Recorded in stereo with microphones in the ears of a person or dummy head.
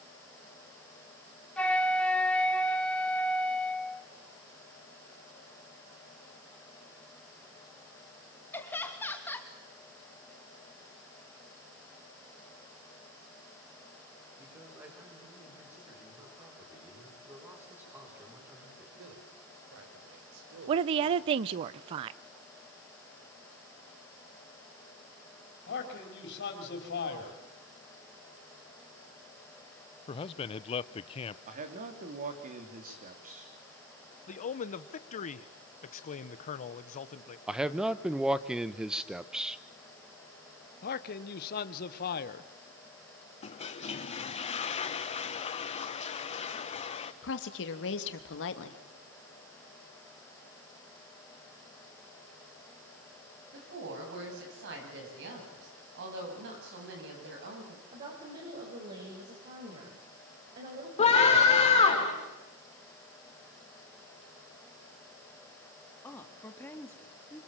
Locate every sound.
1.6 s a flute: 5° left (ahead or behind), 1.3 m
8.5 s laughter: 10° left (ahead or behind), 3 m
14.4 s a man speaking: 20° right (ahead or behind), 6 m
19.0 s a man speaking: 75° right (ahead or behind), 5.5 m
20.7 s a woman speaking: 30° right (ahead or behind), 0.6 m
25.7 s a man speaking: 55° left (ahead or behind), 5 m
30.1 s a man speaking: 30° left (ahead or behind), 0.8 m
31.5 s a man speaking: 45° right (ahead or behind), 3.5 m
34.3 s a man speaking: 40° left (ahead or behind), 1.0 m
37.5 s a man speaking: centre (ahead or behind), 1.1 m
40.8 s a man speaking: 50° left (ahead or behind), 1.3 m
43.4 s a toilet flushing: 30° left (ahead or behind), 1.1 m
47.2 s a woman speaking: 70° left (ahead or behind), 2.5 m
53.5 s a woman speaking: 65° right (ahead or behind), 9.5 m
57.9 s a woman speaking: 45° right (ahead or behind), 7 m
61.0 s a scream: 30° left (ahead or behind), 5 m
66.0 s a woman speaking: 10° left (ahead or behind), 3 m